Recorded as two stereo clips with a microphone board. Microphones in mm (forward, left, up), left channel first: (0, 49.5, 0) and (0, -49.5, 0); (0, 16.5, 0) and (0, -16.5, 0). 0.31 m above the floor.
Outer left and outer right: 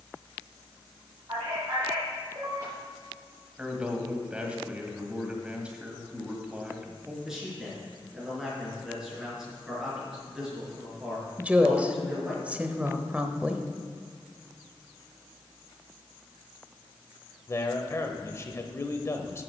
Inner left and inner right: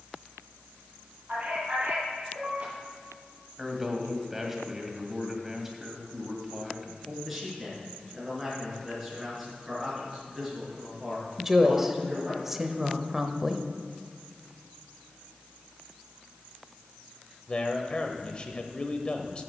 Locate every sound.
1.3 s a man speaking: 35° right (ahead or behind), 2.5 m
3.6 s a man speaking: 10° right (ahead or behind), 2.0 m
7.2 s a man speaking: 5° right (ahead or behind), 4 m
11.4 s a woman speaking: 15° right (ahead or behind), 0.9 m
17.5 s a man speaking: 30° left (ahead or behind), 1.0 m